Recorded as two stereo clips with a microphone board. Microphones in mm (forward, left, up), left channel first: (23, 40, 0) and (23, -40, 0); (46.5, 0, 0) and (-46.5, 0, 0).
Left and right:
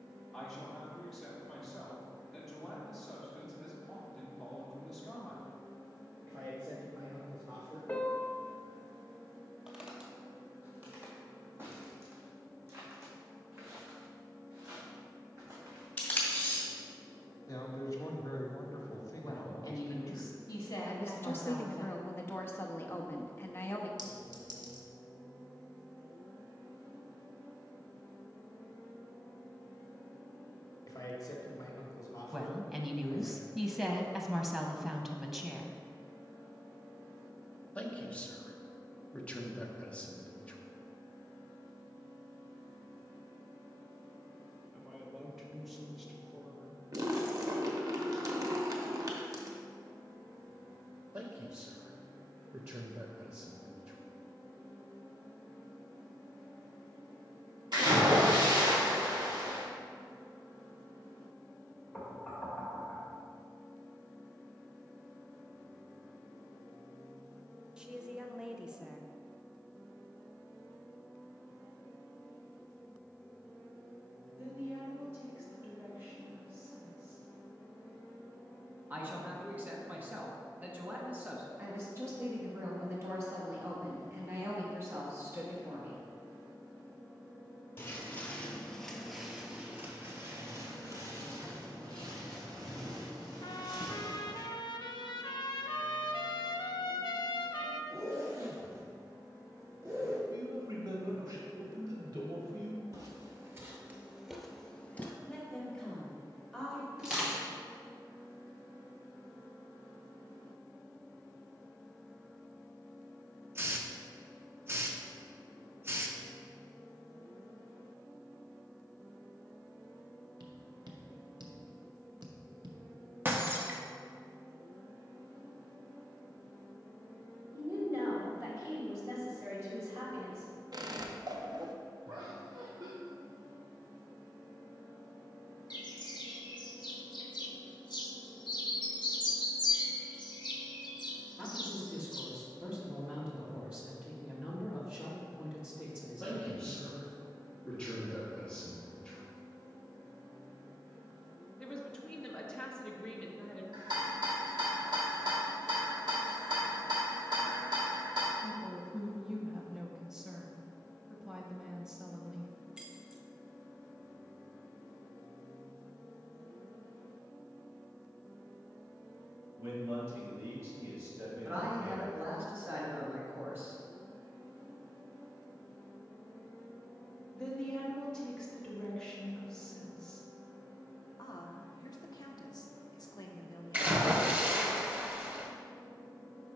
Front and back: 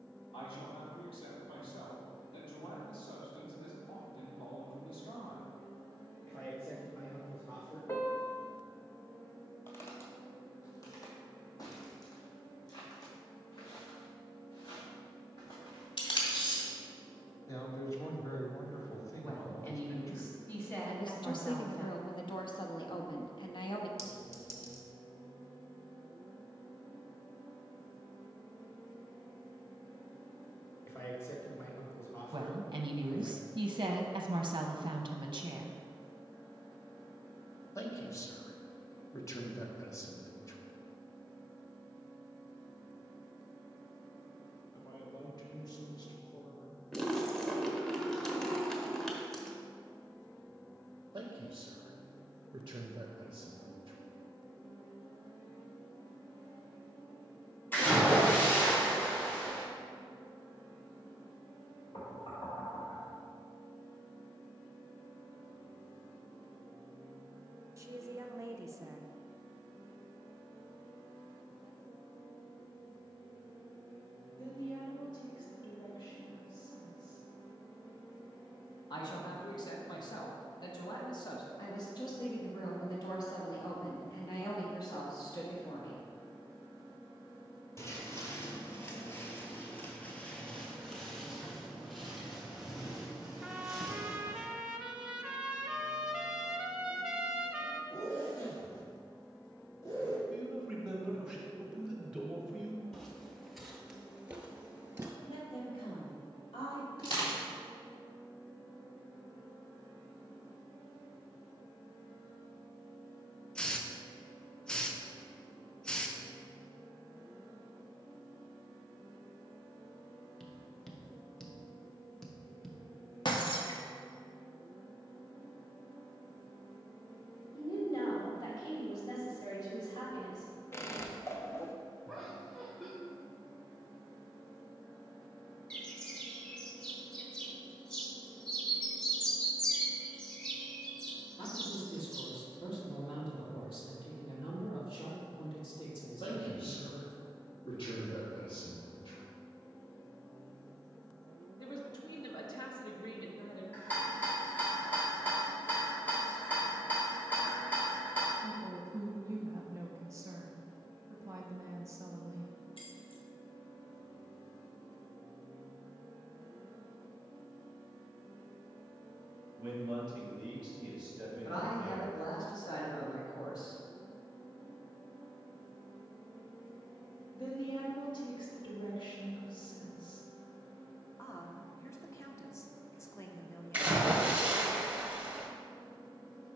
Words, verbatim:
I shall have to accept myself that gelatinous substance is often called from the sky. Try accepting my uncle's offer. Now, there's one very wonderful thing well, about and even picture. Just be sad. He was just leaving the room when the door suddenly opened, and Naomi... If I accepted my uncle's offer... Well, any news? He said, as Marcella found him a chair. Thank you, sir, returned that reticent individual. Am I allowed to do so, Mister Corcoran? Thank you, sir, returned that reticent individual. She is a young lady, sir. Then the animal takes the direction of sense. I shall have to accept myself that gelatinous substance... I was just leaving the room when the door suddenly opened, and Naomi herself stood before me. Do you not remember how she opened the door for you? Let them come. I... He knew now that Katie was necessary to his happiness. After this discourse, Percival mounted a horse and, taking a number of sharp-pointed sticks in his hand... Thank you, sir, returned that reticent individual. There was between them a tacit agreement that if... People with whom you have no concern, replied the man sullenly. When Bunting leaves, he is stepping but on I have at last decided on my course. Then the animal takes the direction of sense. Ah, here's the Countess, exclaimed Amelia.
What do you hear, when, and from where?
0.3 s a man speaking: straight ahead, 2 m
6.3 s a man speaking: 50° right, 1.3 m
7.9 s a piano: 40° left, 0.7 m
9.7 s footsteps: 15° right, 1.0 m; by 15.9 s 40° right, 4 m
16.0 s tape being pulled: 15° left, 2 m
17.5 s a man speaking: 50° left, 1.2 m
19.2 s a woman speaking: 60° left, 1.1 m
20.9 s a woman speaking: 30° left, 0.7 m
24.0 s a clink: 120° right, 0.8 m
30.9 s a man speaking: 60° left, 1.0 m
32.3 s a woman speaking: 175° right, 0.6 m
37.8 s a man speaking: 25° left, 0.8 m
44.7 s a man speaking: 5° right, 1.2 m
46.9 s a splash: 80° right, 0.9 m
51.1 s a man speaking: 135° right, 0.5 m
57.7 s a splash: 70° right, 2 m
61.9 s knocking: straight ahead, 2 m
67.8 s a woman speaking: 160° right, 0.6 m
74.3 s a woman speaking: 30° right, 2 m
78.9 s a man speaking: 25° right, 1.0 m
81.6 s a woman speaking: 40° right, 1.1 m
87.8 s footsteps: 40° left, 1.3 m; by 94.4 s 95° right, 3 m
93.4 s a trumpet: 100° left, 0.5 m
97.9 s a zipper: 45° right, 1.7 m
100.3 s a man speaking: 100° right, 1.6 m
102.9 s footsteps: 80° right, 1.4 m; by 105.1 s 130° left, 1.1 m
105.3 s a woman speaking: 5° left, 1.9 m
107.0 s crushing: 15° right, 2 m
113.5 s a hiss: 70° right, 0.5 m
120.4 s tapping: 85° right, 0.8 m
123.2 s breaking glass: 30° right, 0.7 m
127.5 s a woman speaking: 40° right, 2.5 m
130.7 s a squeak: 60° right, 0.6 m
132.1 s laughter: 85° right, 0.8 m
135.7 s a bird: 80° left, 0.8 m
141.4 s a man speaking: 15° right, 2 m
146.2 s a man speaking: 15° left, 1.4 m
151.6 s a woman speaking: 15° left, 0.8 m
153.7 s a rattle: 70° right, 1.7 m
158.4 s a woman speaking: 165° right, 0.7 m
162.8 s keys jangling: 10° right, 0.8 m
169.6 s a man speaking: 110° right, 1.2 m
171.4 s a man speaking: 30° right, 1.6 m
177.3 s a woman speaking: 10° left, 1.6 m
181.2 s a woman speaking: 60° left, 0.8 m
183.7 s a splash: 130° right, 0.8 m